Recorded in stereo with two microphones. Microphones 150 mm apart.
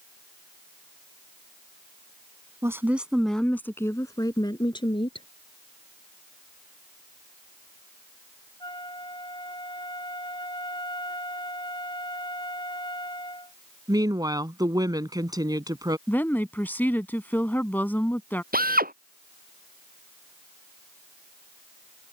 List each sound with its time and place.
2.6 s a woman speaking: 20° right (ahead or behind); by 5.3 s 35° left (ahead or behind)
8.6 s a flute: 30° left (ahead or behind)
13.9 s a woman speaking: 25° right (ahead or behind)
16.1 s a woman speaking: 15° left (ahead or behind)
18.5 s a drill: 80° right